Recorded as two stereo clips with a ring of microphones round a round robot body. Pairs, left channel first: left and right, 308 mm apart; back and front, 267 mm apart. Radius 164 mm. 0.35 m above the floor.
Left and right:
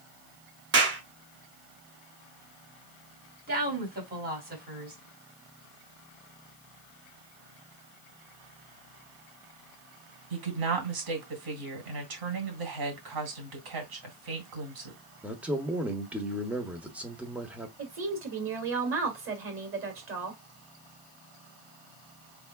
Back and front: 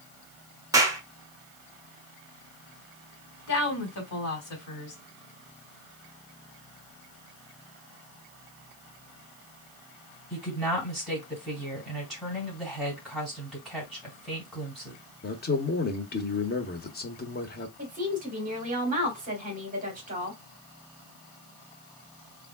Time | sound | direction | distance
0.7 | a clap | 70° right | 1.3 m
3.5 | a woman speaking | 150° right | 3 m
10.3 | a woman speaking | 90° right | 2.5 m
15.2 | a man speaking | 175° right | 1.2 m
17.8 | a woman speaking | 55° right | 2 m